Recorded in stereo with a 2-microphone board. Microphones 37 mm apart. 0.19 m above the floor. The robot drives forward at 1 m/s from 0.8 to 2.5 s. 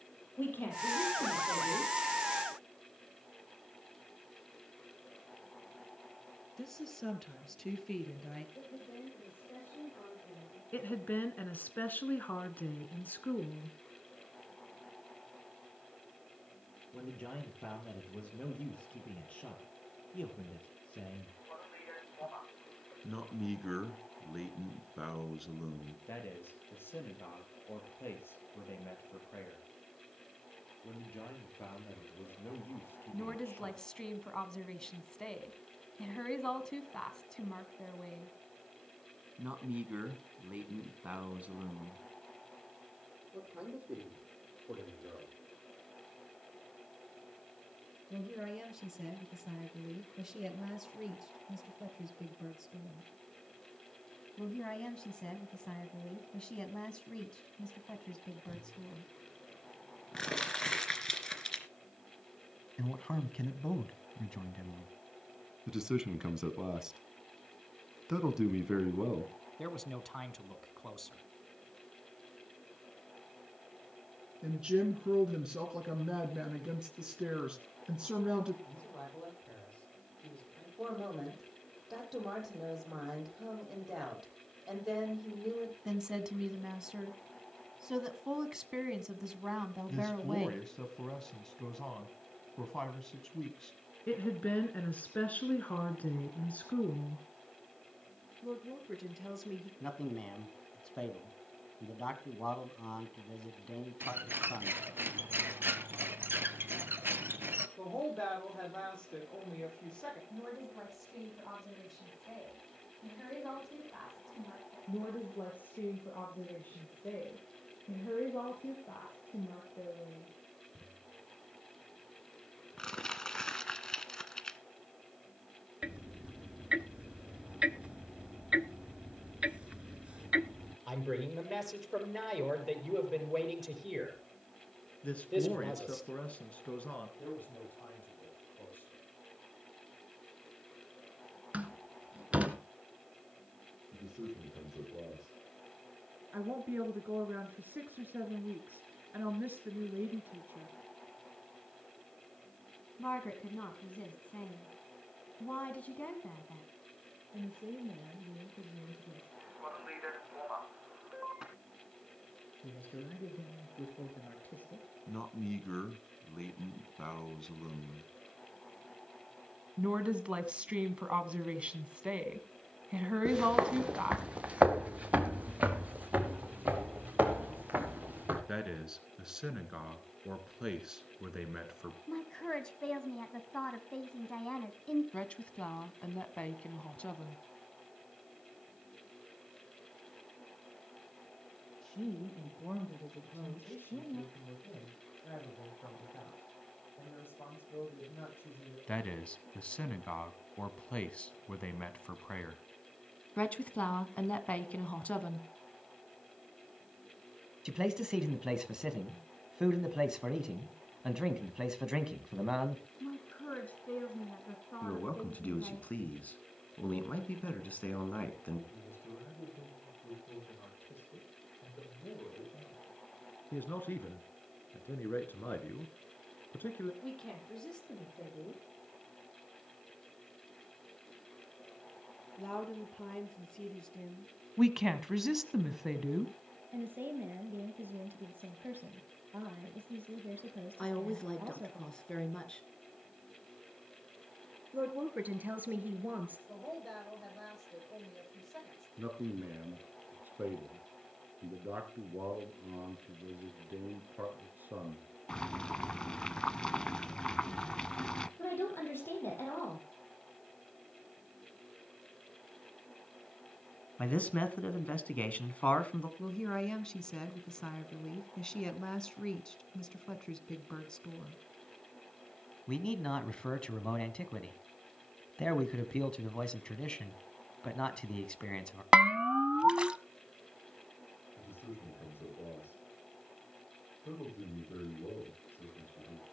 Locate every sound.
0.4 s a woman speaking: 60° left (ahead or behind), 6 m; by 1.9 s 65° left (ahead or behind), 5.5 m
6.6 s a woman speaking: 10° left (ahead or behind), 3 m
8.6 s a woman speaking: 65° left (ahead or behind), 7.5 m
10.7 s a woman speaking: 50° left (ahead or behind), 1.9 m
16.9 s a man speaking: 30° left (ahead or behind), 3.5 m
21.3 s a man speaking: 70° left (ahead or behind), 7 m
23.0 s a man speaking: 5° right (ahead or behind), 1.9 m
26.1 s a man speaking: 75° left (ahead or behind), 4 m
30.8 s a man speaking: 70° left (ahead or behind), 4.5 m
33.1 s a woman speaking: 15° left (ahead or behind), 1.5 m
39.4 s a man speaking: 40° right (ahead or behind), 1.8 m
43.3 s a man speaking: 30° right (ahead or behind), 7.5 m
48.1 s a woman speaking: 10° right (ahead or behind), 3 m
54.4 s a woman speaking: 20° left (ahead or behind), 1.5 m
58.5 s crumpling: 20° left (ahead or behind), 2.5 m
62.8 s a man speaking: 20° left (ahead or behind), 1.1 m
65.7 s a man speaking: 20° right (ahead or behind), 1.6 m
69.6 s a man speaking: 5° left (ahead or behind), 1.3 m
74.4 s a woman speaking: 25° right (ahead or behind), 2.5 m
78.7 s a man speaking: 35° left (ahead or behind), 7.5 m
80.8 s a woman speaking: 5° right (ahead or behind), 9 m
85.8 s a woman speaking: 15° right (ahead or behind), 1.7 m
89.9 s a man speaking: 10° left (ahead or behind), 1.5 m
94.1 s a woman speaking: 45° left (ahead or behind), 2.0 m
98.4 s a woman speaking: centre (ahead or behind), 3 m
99.8 s a man speaking: 20° left (ahead or behind), 1.8 m
104.0 s a squeak: 70° right (ahead or behind), 0.9 m
107.8 s a woman speaking: 30° left (ahead or behind), 8 m
110.3 s a woman speaking: centre (ahead or behind), 9.5 m
114.9 s a woman speaking: 60° left (ahead or behind), 4 m
120.8 s crumpling: 20° left (ahead or behind), 1.0 m
125.8 s ticking: 35° right (ahead or behind), 0.6 m
130.9 s a man speaking: 5° right (ahead or behind), 5 m
135.0 s a man speaking: 40° left (ahead or behind), 2.5 m
137.2 s a man speaking: 50° left (ahead or behind), 9 m
141.5 s a door slam: 40° right (ahead or behind), 1.8 m
143.9 s a man speaking: 5° right (ahead or behind), 6.5 m
146.3 s a woman speaking: 60° right (ahead or behind), 2.5 m
153.0 s a woman speaking: 40° left (ahead or behind), 2.0 m
157.3 s a woman speaking: 25° right (ahead or behind), 3.5 m
159.4 s a man speaking: 15° right (ahead or behind), 1.8 m
162.6 s a man speaking: 45° left (ahead or behind), 3 m
165.1 s a man speaking: 15° left (ahead or behind), 1.8 m
169.8 s a woman speaking: 30° right (ahead or behind), 1.8 m
173.2 s footsteps: 15° right (ahead or behind), 1.4 m; by 178.4 s 45° right (ahead or behind), 5 m
178.5 s a man speaking: 20° right (ahead or behind), 2.5 m
182.1 s a woman speaking: 20° left (ahead or behind), 1.1 m
185.1 s a woman speaking: 30° left (ahead or behind), 1.1 m
191.8 s a woman speaking: 10° left (ahead or behind), 5 m
193.2 s a man speaking: 70° left (ahead or behind), 9.5 m
198.9 s a man speaking: 30° left (ahead or behind), 1.1 m
203.4 s a woman speaking: 35° left (ahead or behind), 1.5 m
207.7 s a man speaking: 20° right (ahead or behind), 1.7 m
213.0 s a woman speaking: 45° left (ahead or behind), 2 m
214.8 s a man speaking: 40° left (ahead or behind), 2 m
218.7 s a man speaking: 80° left, 9 m
223.5 s a man speaking: 60° left (ahead or behind), 2 m
227.0 s a woman speaking: 20° left (ahead or behind), 6.5 m
232.4 s a woman speaking: 15° left (ahead or behind), 4 m
234.6 s a woman speaking: 10° right (ahead or behind), 1.1 m
236.7 s a woman speaking: 65° right (ahead or behind), 4 m
240.8 s a woman speaking: 25° left (ahead or behind), 2.5 m
244.7 s a woman speaking: 50° right (ahead or behind), 2.5 m
246.5 s a woman speaking: 10° left (ahead or behind), 9 m
249.0 s a man speaking: 55° right (ahead or behind), 2.5 m
255.3 s boiling: 20° left (ahead or behind), 0.6 m
258.4 s a woman speaking: 80° left, 7 m
264.0 s a man speaking: 40° left (ahead or behind), 1.6 m
266.2 s a woman speaking: 15° left (ahead or behind), 1.5 m
272.7 s a man speaking: 25° left (ahead or behind), 1.2 m
278.9 s a bell: 30° right (ahead or behind), 0.6 m
281.4 s a man speaking: 75° left (ahead or behind), 8.5 m